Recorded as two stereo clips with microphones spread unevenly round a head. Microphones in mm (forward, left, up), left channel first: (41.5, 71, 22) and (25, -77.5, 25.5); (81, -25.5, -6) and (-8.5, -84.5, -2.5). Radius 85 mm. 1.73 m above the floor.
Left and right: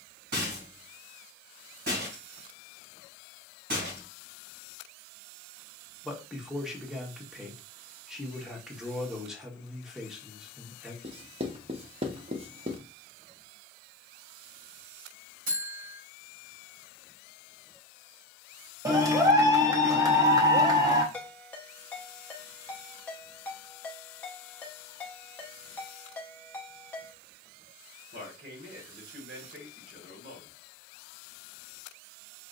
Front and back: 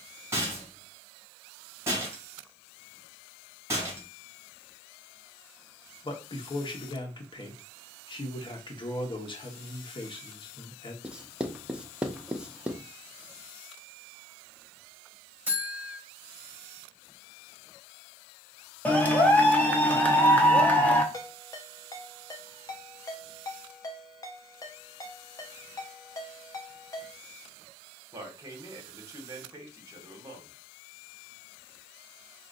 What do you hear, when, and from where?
0.3 s a rattle: 80° right, 2.5 m
6.0 s a man speaking: 10° right, 1.1 m
11.0 s writing: 70° right, 0.6 m
15.5 s a buzzer: 75° right, 3 m
18.9 s a clap: 40° right, 0.9 m
21.1 s a ringtone: 10° left, 0.8 m
28.1 s a man speaking: 90° right, 1.8 m